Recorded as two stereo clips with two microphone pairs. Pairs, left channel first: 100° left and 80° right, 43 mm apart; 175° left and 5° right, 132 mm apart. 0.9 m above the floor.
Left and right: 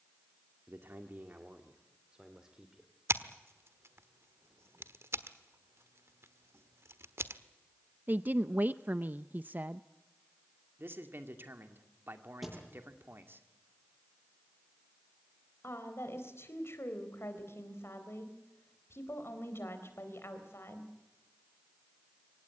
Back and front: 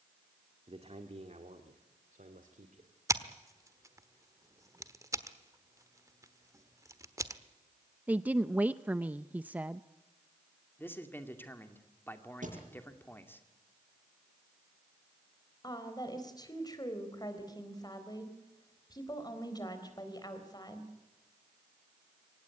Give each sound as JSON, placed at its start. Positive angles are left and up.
{"t": 0.7, "sound": "a man speaking", "azimuth_deg": -50, "distance_m": 1.7}
{"t": 3.1, "sound": "scissors", "azimuth_deg": -70, "distance_m": 1.3}
{"t": 8.1, "sound": "a woman speaking", "azimuth_deg": -80, "distance_m": 0.5}
{"t": 10.8, "sound": "a man speaking", "azimuth_deg": -110, "distance_m": 2.0}
{"t": 12.4, "sound": "a thud", "azimuth_deg": 5, "distance_m": 9.0}
{"t": 15.6, "sound": "a woman speaking", "azimuth_deg": 115, "distance_m": 4.0}